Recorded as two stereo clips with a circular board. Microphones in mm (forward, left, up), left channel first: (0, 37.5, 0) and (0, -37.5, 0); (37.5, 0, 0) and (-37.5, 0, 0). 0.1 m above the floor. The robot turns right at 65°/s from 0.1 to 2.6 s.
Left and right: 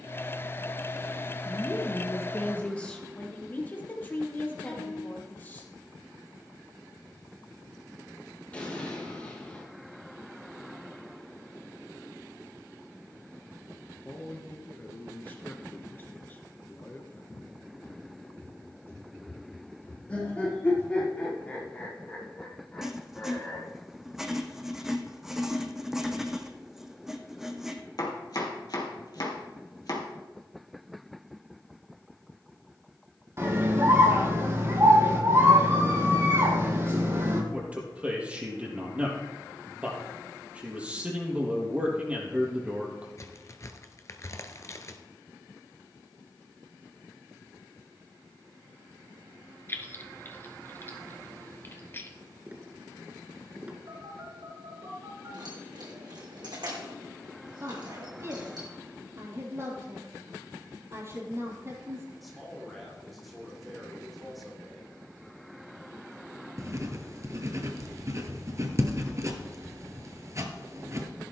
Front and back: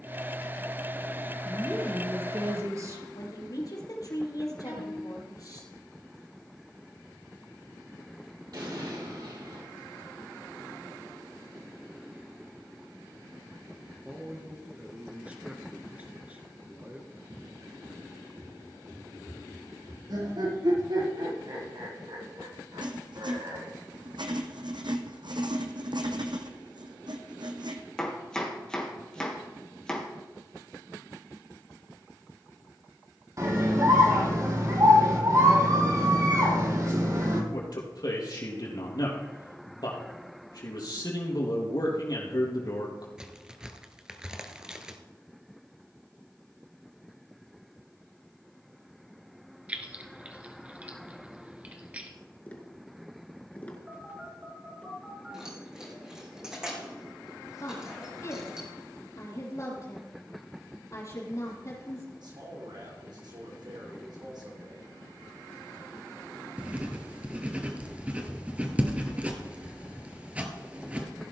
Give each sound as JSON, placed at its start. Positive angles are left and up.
{"t": 1.4, "sound": "a woman speaking", "azimuth_deg": 85, "distance_m": 2.0}
{"t": 3.1, "sound": "a woman speaking", "azimuth_deg": 30, "distance_m": 2.5}
{"t": 4.6, "sound": "a violin", "azimuth_deg": 155, "distance_m": 2.0}
{"t": 8.5, "sound": "an explosion", "azimuth_deg": 160, "distance_m": 3.0}
{"t": 14.1, "sound": "a man speaking", "azimuth_deg": 125, "distance_m": 1.3}
{"t": 17.3, "sound": "a cupboard door", "azimuth_deg": 150, "distance_m": 5.5}
{"t": 20.1, "sound": "laughter", "azimuth_deg": 165, "distance_m": 5.5}
{"t": 22.8, "sound": "writing", "azimuth_deg": -175, "distance_m": 1.1}
{"t": 28.0, "sound": "chopping", "azimuth_deg": 80, "distance_m": 2.5}
{"t": 33.4, "sound": "a scream", "azimuth_deg": -140, "distance_m": 3.0}
{"t": 37.5, "sound": "a man speaking", "azimuth_deg": -20, "distance_m": 3.5}
{"t": 43.2, "sound": "a crack", "azimuth_deg": 105, "distance_m": 1.0}
{"t": 49.7, "sound": "keys jangling", "azimuth_deg": 120, "distance_m": 1.1}
{"t": 52.5, "sound": "tapping", "azimuth_deg": -45, "distance_m": 1.8}
{"t": 53.9, "sound": "a phone buzzing", "azimuth_deg": -110, "distance_m": 5.5}
{"t": 55.3, "sound": "keys jangling", "azimuth_deg": -100, "distance_m": 3.5}
{"t": 57.6, "sound": "a woman speaking", "azimuth_deg": -40, "distance_m": 4.0}
{"t": 62.2, "sound": "a man speaking", "azimuth_deg": 180, "distance_m": 5.5}
{"t": 66.6, "sound": "writing", "azimuth_deg": -115, "distance_m": 1.4}